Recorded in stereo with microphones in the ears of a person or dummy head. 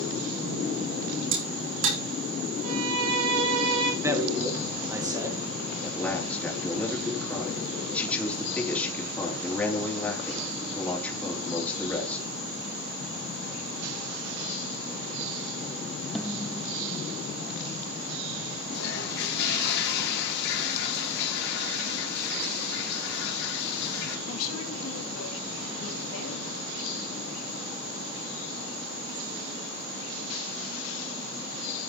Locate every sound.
1.3 s a crack: 75° right (ahead or behind), 4.5 m
2.6 s a violin: 80° right, 2 m
4.0 s a man speaking: 10° right (ahead or behind), 2 m
5.8 s a man speaking: 5° left (ahead or behind), 3 m
16.1 s a snare drum: centre (ahead or behind), 0.8 m
18.7 s a toilet flushing: 55° left (ahead or behind), 2 m
24.3 s a woman speaking: 75° left (ahead or behind), 3 m